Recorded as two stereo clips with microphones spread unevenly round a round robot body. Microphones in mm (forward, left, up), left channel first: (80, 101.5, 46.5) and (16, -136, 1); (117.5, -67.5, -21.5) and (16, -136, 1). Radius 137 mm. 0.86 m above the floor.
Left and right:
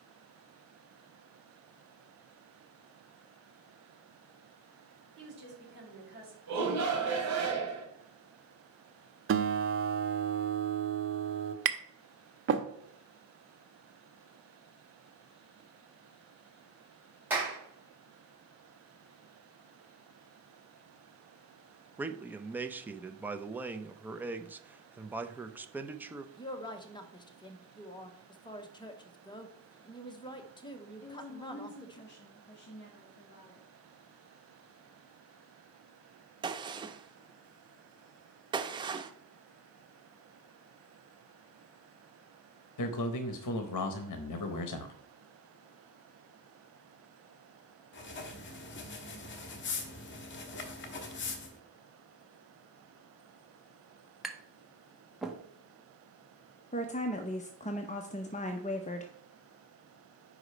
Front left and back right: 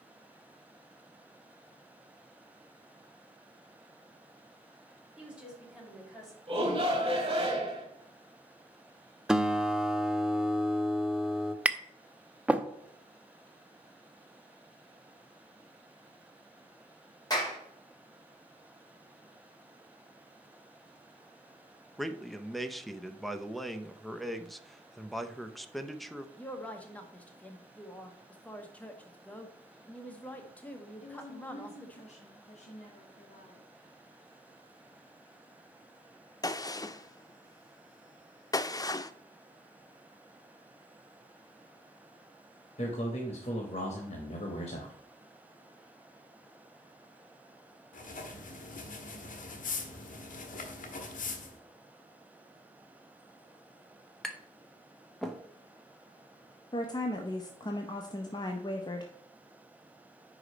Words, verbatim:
He was just becoming accustomed. Greatly emaciated by the laying of her eggs and by her expenditure of... You're right enough, Mister Finn, you are, as far as churches go. And he was right too when you cut and run off the Patricia, though she never allowed. Their clothing is full of rosin and never wears out. For a time at least, Clement Austin's mind wavered.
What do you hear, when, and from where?
5.2 s a woman speaking: 65° right, 3.5 m; by 6.4 s 55° right, 4 m
6.5 s a shout: 100° right, 3.5 m
9.3 s a guitar: 65° right, 0.7 m
11.7 s tapping: 65° right, 0.9 m
17.3 s a clap: 25° right, 3.5 m
22.0 s a man speaking: 40° right, 0.6 m
26.4 s a woman speaking: 5° left, 0.9 m
31.0 s a woman speaking: 25° left, 2 m
36.4 s a gunshot: 30° right, 0.5 m
42.8 s a man speaking: 75° left, 0.7 m
47.9 s writing: 30° left, 1.1 m
54.2 s tapping: 35° right, 0.9 m
56.7 s a woman speaking: 10° left, 0.6 m